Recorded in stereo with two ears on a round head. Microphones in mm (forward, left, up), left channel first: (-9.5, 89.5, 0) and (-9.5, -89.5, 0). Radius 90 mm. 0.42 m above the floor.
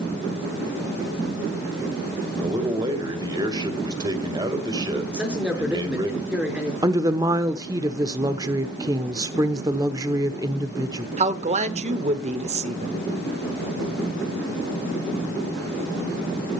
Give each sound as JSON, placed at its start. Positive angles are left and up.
{"t": 2.4, "sound": "a man speaking", "side_deg": -20, "distance_m": 2.0}
{"t": 5.1, "sound": "a man speaking", "side_deg": -5, "distance_m": 5.0}
{"t": 6.8, "sound": "a woman speaking", "side_deg": -20, "distance_m": 0.9}
{"t": 11.2, "sound": "a woman speaking", "side_deg": -35, "distance_m": 1.2}